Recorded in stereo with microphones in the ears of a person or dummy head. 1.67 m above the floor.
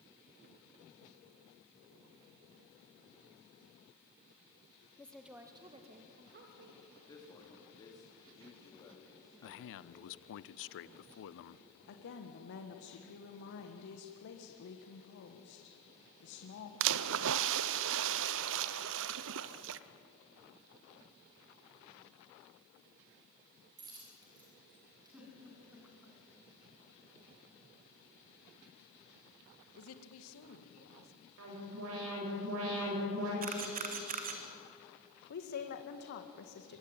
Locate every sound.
5.0 s a woman speaking: 10° left (ahead or behind), 1.6 m; by 6.8 s 65° right (ahead or behind), 3 m
7.0 s a man speaking: 20° left (ahead or behind), 2.5 m
9.4 s a man speaking: 55° left (ahead or behind), 0.7 m
11.9 s a woman speaking: 60° left (ahead or behind), 1.6 m
16.8 s a splash: 70° right (ahead or behind), 0.8 m
23.8 s a dropped coin: 20° right (ahead or behind), 5.5 m
25.1 s a giggle: 5° right (ahead or behind), 6.5 m
29.8 s a woman speaking: 75° left (ahead or behind), 2 m
31.4 s an alarm: 80° right, 8.5 m
33.4 s a camera shutter: 40° right (ahead or behind), 2.5 m
35.3 s a woman speaking: 55° left (ahead or behind), 1.7 m